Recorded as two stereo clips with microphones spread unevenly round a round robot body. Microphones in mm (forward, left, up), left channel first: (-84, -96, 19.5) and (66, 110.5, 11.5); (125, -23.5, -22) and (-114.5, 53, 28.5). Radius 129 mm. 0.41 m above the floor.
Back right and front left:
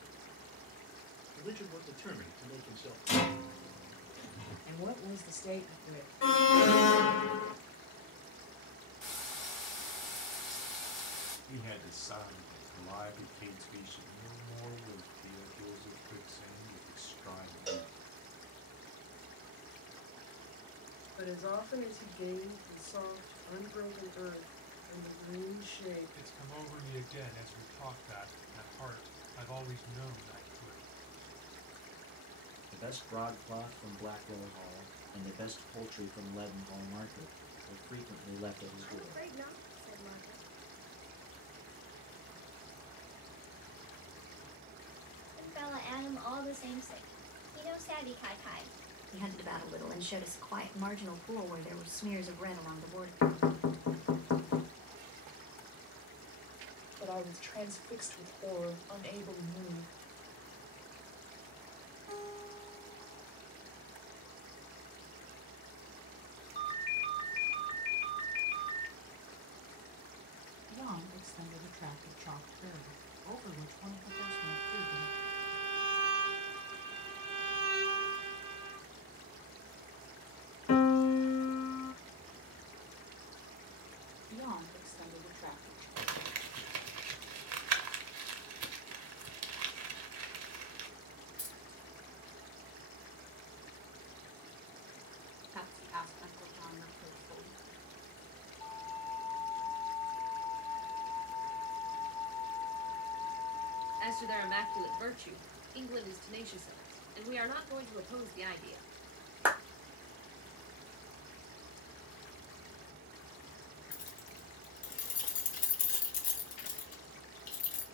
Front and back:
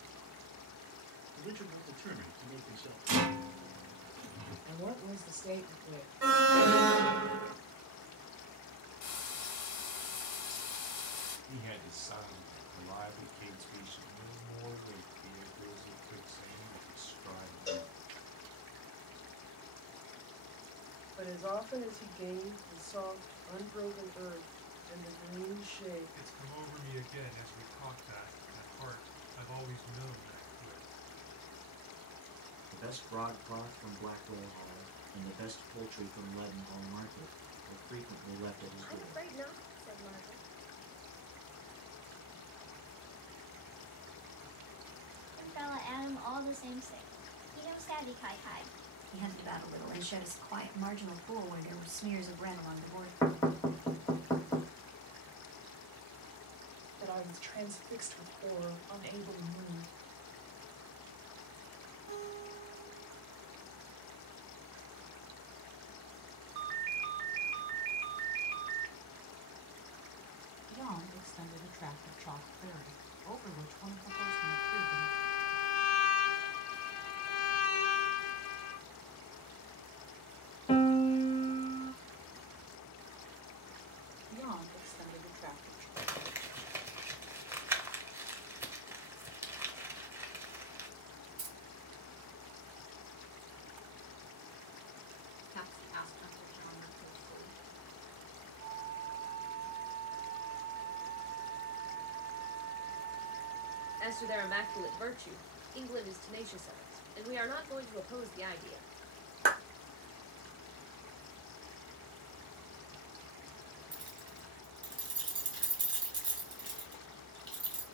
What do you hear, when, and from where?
1.4 s a man speaking: 145° left, 1.7 m
3.1 s a rattle: 170° left, 1.0 m
4.7 s a woman speaking: 120° right, 1.3 m
6.2 s an alarm: 155° right, 1.2 m
9.0 s frying: 35° right, 1.1 m
11.5 s a man speaking: 155° left, 1.9 m
17.7 s a cowbell: 30° right, 1.0 m
21.2 s a woman speaking: 100° right, 1.7 m
26.1 s a man speaking: 150° left, 2.5 m
32.7 s a man speaking: 125° left, 1.7 m
38.8 s a woman speaking: 55° left, 1.0 m
45.4 s a woman speaking: 140° left, 2 m
49.1 s a woman speaking: 135° left, 1.4 m
53.2 s knocking: 90° right, 1.0 m
57.0 s a woman speaking: 145° left, 2 m
62.1 s a guitar: 125° left, 1.7 m
66.5 s a ringtone: 170° left, 0.8 m
70.7 s a woman speaking: 45° left, 1.2 m
74.1 s a violin: 15° right, 0.7 m
80.7 s a piano: 85° right, 0.8 m
84.3 s a woman speaking: 115° left, 1.7 m
86.0 s crumpling: 75° left, 0.8 m
91.4 s keys jangling: 150° left, 1.8 m
95.5 s a woman speaking: 25° right, 1.2 m
98.6 s a flute: 165° left, 1.1 m
104.0 s a woman speaking: 75° left, 1.0 m
109.5 s a clap: 130° left, 1.0 m
113.9 s keys jangling: 120° right, 0.8 m